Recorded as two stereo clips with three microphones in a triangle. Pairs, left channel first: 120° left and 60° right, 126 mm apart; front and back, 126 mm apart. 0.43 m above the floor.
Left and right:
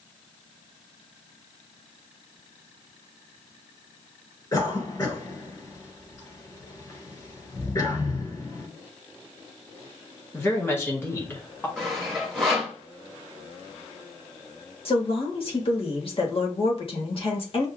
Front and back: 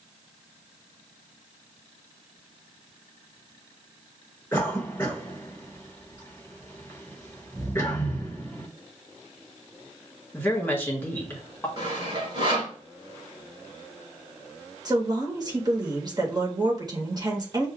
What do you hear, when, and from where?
4.5 s a cough: 70° left, 2.0 m
10.3 s a woman speaking: 65° left, 1.7 m
11.8 s sawing: 150° right, 1.6 m
14.8 s a woman speaking: 135° left, 1.3 m